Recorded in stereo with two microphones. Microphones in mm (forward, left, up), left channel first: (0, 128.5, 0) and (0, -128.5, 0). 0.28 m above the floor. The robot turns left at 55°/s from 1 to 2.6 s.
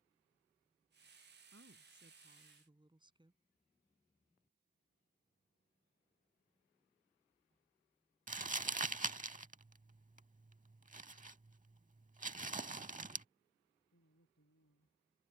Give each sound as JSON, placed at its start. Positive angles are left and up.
{"t": 1.5, "sound": "a woman speaking", "azimuth_deg": -100}
{"t": 8.3, "sound": "crumpling", "side_deg": -30}
{"t": 13.9, "sound": "a woman speaking", "side_deg": 80}